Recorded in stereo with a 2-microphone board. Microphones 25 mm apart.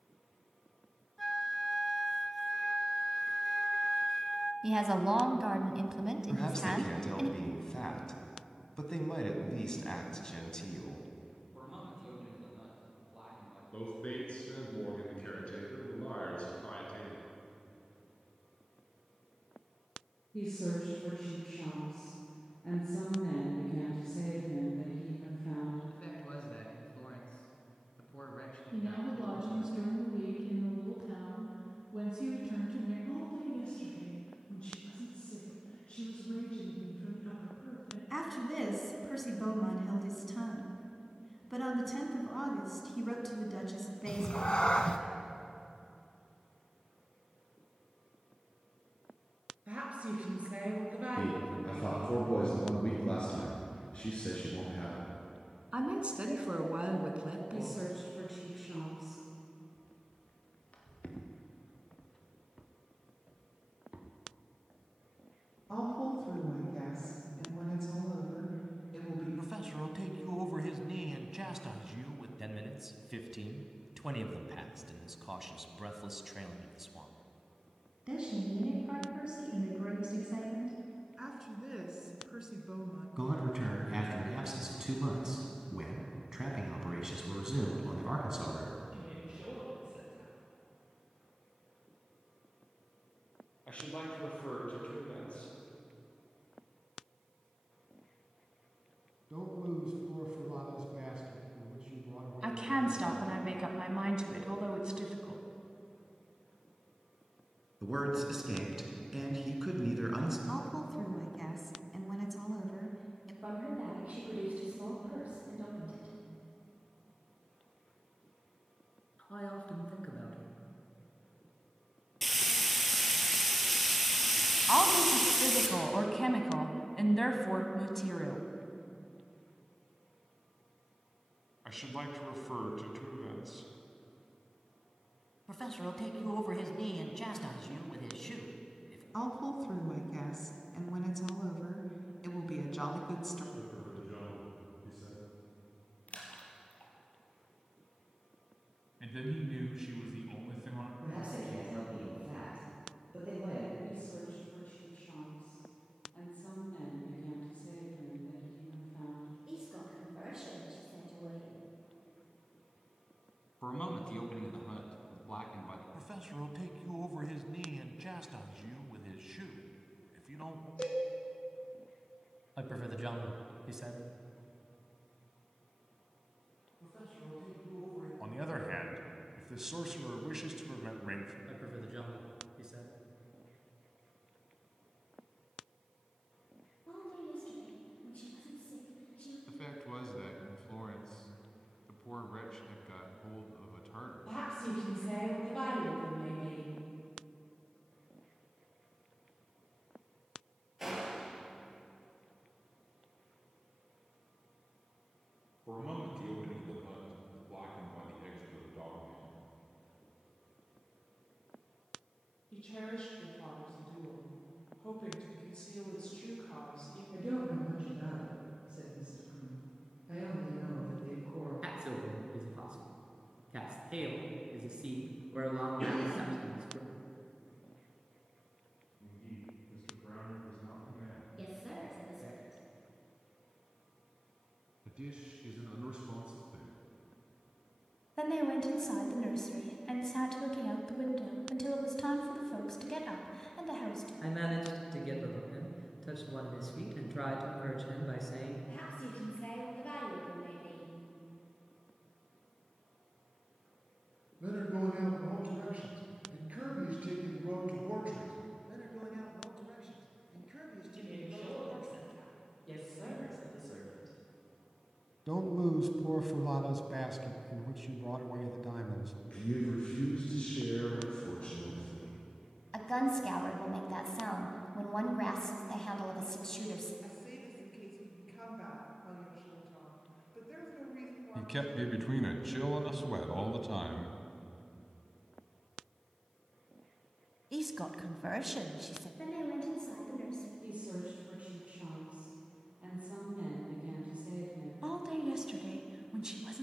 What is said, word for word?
He has a long garden implement in Perhaps his hand. Perhaps they can't help being fat, but they might at least act genteel. Both Bates and Morgan the caretaker were liars of high attainment. He searched for cheap shops, and some men began to say to him that he had found. What effect was that in Florence? The poor wretch. He now had lodgings during the week in the little town, whence he returned to Mary all day yesterday. When she wasn't sick, she was raging from the upper berth. After this, Percy Beaumont held his tongue. But on the tenth of August, he wrote to the Duchess of Basil. Perhaps you can say what the value. I fought four boys in one week last time. She said she won't have it. I might study for a while, Wycliffe. He searched for cheap shops. I'll pull through, I guess, and when it's all over, it will be. Professor will take you over his knee and chastise you with. Ten minutes, fifteen, twenty of them passed in this cautious, breathless trailing of the swamp. Does she mean it, cried Percy in the greatest excitement. After this, Percy Beaumont. God returned after an absence of two months, when trapping operations were resumed on the Arkansas River. I should like to refer to two events. Don't lose poor Philana's basket, in which you brought away. I can stop when I make up my mind to it, although it's difficult. The words escaped, and he could neither understand. I'll pull through, I guess, and when it's all over. From her bag, she produced a small purse and opened it. I often think about it. All this is physical or chemical, and therefore material. I should like to refer to two events. Professor will take you over his knee and chastise you with his shoe. If I'll pull through, I guess, and when it's all over, it will be a jolly good story. And then he knew she was the only thing on earth. Perhaps they can't help being fat, but they went. He searched for cheap shops, and some men began to say to him that he had found. He's got conversion, she said to William. For a moment, the opening of the hut was blackened by the professor will take you over his knee and chastise you with his shoe. If you don't. I prefer the jungle, he said. Professor will take you over. On the other hand, if the sorcerer wishes to prevent rain from. I prefer the jungle, he said. All day yesterday, when she wasn't sick, she. The fact was that in Florence, the poor wretch had got hold of a tartar. Perhaps you can say what the value of them may be. For a moment, the opening of the hut was blackened by the exit of the dog man. He cherished the father's duel, hoping to conceal its true cause. I don't know much about it, said Mister Croom. I only know that they quarreled. Cat silver is possible. Cat's tail is a seed where a long time sometimes grow. Indeed, Mister Brown is not the man. Yes, sir, said the servant. A dish is an unresponsive thing. Then they went inside the nursery and sat looking out the window until it was time for the folks to get up and the house to. I managed to get rid of him, touched one of his feet, and tried to encourage him by saying, perhaps you can say what the value of them may be. Men are going out in all directions, and Kirby's taking the road to Portrait. Men are going out in all directions, and Kirby's taking the road to Portrait. Yes, sir, said the servant. Don't lose poor Philana's basket in which you brought away the diamonds. You refuse to share her fortune with me. A gun scabbard will make that sound when one grasps the handle of a six-shooter's. I say this in case we can come back on your shoulder talk, but there's no reason why. He kept me between a chill and a sweat all the time. He's got conversion, she said. Then they went inside the nursery. He searched for cheap shops, and some men began to say to him. All day yesterday, when she wasn't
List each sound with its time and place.
1.2 s a flute: 5° left (ahead or behind), 0.6 m
4.6 s a woman speaking: 20° right (ahead or behind), 1.0 m
6.3 s a man speaking: 30° left (ahead or behind), 1.7 m
11.5 s a man speaking: 25° right (ahead or behind), 7 m
13.7 s a man speaking: 55° left (ahead or behind), 3 m
20.3 s a woman speaking: 20° left (ahead or behind), 3 m
25.9 s a man speaking: 50° left (ahead or behind), 2 m
28.7 s a woman speaking: 35° right (ahead or behind), 2.5 m
33.0 s a woman speaking: 45° left (ahead or behind), 2.5 m
38.1 s a woman speaking: 5° left (ahead or behind), 2 m
44.1 s a cat meowing: 40° left (ahead or behind), 0.8 m
49.7 s a woman speaking: 65° right (ahead or behind), 3 m
51.2 s a man speaking: 50° left (ahead or behind), 2.5 m
55.7 s a woman speaking: 50° right (ahead or behind), 1.7 m
57.5 s a woman speaking: 5° right (ahead or behind), 2.5 m
59.8 s footsteps: 75° left (ahead or behind), 3.5 m; by 65.7 s 70° right (ahead or behind), 4.5 m
65.7 s a woman speaking: 20° left (ahead or behind), 6 m
69.4 s a man speaking: 20° right (ahead or behind), 1.3 m
72.4 s a man speaking: 10° right (ahead or behind), 1.1 m
78.1 s a woman speaking: 45° right (ahead or behind), 2 m
81.2 s a woman speaking: 25° right (ahead or behind), 1.9 m
83.2 s a man speaking: 25° right (ahead or behind), 1.8 m
88.9 s a woman speaking: 40° right (ahead or behind), 5 m
93.7 s a man speaking: 55° left (ahead or behind), 4.5 m
99.3 s a man speaking: 40° right (ahead or behind), 2 m
102.4 s a woman speaking: 35° right (ahead or behind), 1.7 m
107.8 s a man speaking: 10° right (ahead or behind), 2 m
110.5 s a woman speaking: 5° left (ahead or behind), 1.7 m
113.4 s a woman speaking: 75° right (ahead or behind), 7 m
119.2 s a man speaking: 60° left (ahead or behind), 2.5 m
122.2 s frying: centre (ahead or behind), 1.7 m
124.7 s a woman speaking: 15° left (ahead or behind), 1.4 m
131.7 s a man speaking: 5° right (ahead or behind), 1.6 m
135.5 s a man speaking: 15° left (ahead or behind), 1.7 m
139.1 s a woman speaking: 10° left (ahead or behind), 1.8 m
143.6 s a man speaking: centre (ahead or behind), 3 m
146.1 s a splash: 80° left, 2.0 m
149.0 s a man speaking: 20° right (ahead or behind), 1.6 m
151.0 s a man speaking: 65° right (ahead or behind), 5.5 m
153.8 s a woman speaking: 80° left, 5.5 m
159.5 s a woman speaking: 30° right (ahead or behind), 6 m
163.6 s a man speaking: 40° left (ahead or behind), 1.9 m
165.9 s a man speaking: 20° right (ahead or behind), 1.1 m
170.8 s a cowbell: 50° left (ahead or behind), 7.5 m
172.6 s a man speaking: 20° right (ahead or behind), 1.2 m
176.8 s a man speaking: 15° left (ahead or behind), 7 m
178.2 s a man speaking: 15° right (ahead or behind), 1.3 m
181.5 s a man speaking: 25° right (ahead or behind), 2.5 m
186.9 s a woman speaking: 70° left (ahead or behind), 5 m
189.5 s a man speaking: 25° left (ahead or behind), 1.7 m
194.3 s a woman speaking: 25° left (ahead or behind), 7 m
200.8 s a gunshot: 10° right (ahead or behind), 3.5 m
205.7 s a man speaking: 25° right (ahead or behind), 4.5 m
212.5 s a woman speaking: 40° left (ahead or behind), 6 m
217.1 s a woman speaking: 50° right (ahead or behind), 5 m
221.6 s a man speaking: 45° right (ahead or behind), 3 m
225.8 s a cough: 20° left (ahead or behind), 6 m
229.0 s a man speaking: 65° left (ahead or behind), 4 m
231.4 s a woman speaking: 5° right (ahead or behind), 3 m
234.8 s a man speaking: 50° right (ahead or behind), 1.5 m
238.2 s a woman speaking: 20° left (ahead or behind), 1.6 m
244.2 s a man speaking: 5° left (ahead or behind), 3 m
248.7 s a woman speaking: 60° left (ahead or behind), 4 m
254.4 s a man speaking: 70° right (ahead or behind), 4 m
258.7 s a man speaking: 20° right (ahead or behind), 3.5 m
261.0 s a woman speaking: 40° right (ahead or behind), 5.5 m
262.7 s a woman speaking: 5° left (ahead or behind), 7 m
265.3 s a man speaking: 10° right (ahead or behind), 1.1 m
269.3 s a man speaking: 55° left (ahead or behind), 3 m
272.7 s a woman speaking: 20° left (ahead or behind), 1.7 m
277.0 s a woman speaking: 5° left (ahead or behind), 4 m
281.4 s a man speaking: centre (ahead or behind), 1.1 m
287.5 s a woman speaking: 10° right (ahead or behind), 1.0 m
289.2 s a woman speaking: 30° left (ahead or behind), 4 m
290.6 s a woman speaking: 70° right (ahead or behind), 6 m
294.8 s a woman speaking: 30° right (ahead or behind), 1.6 m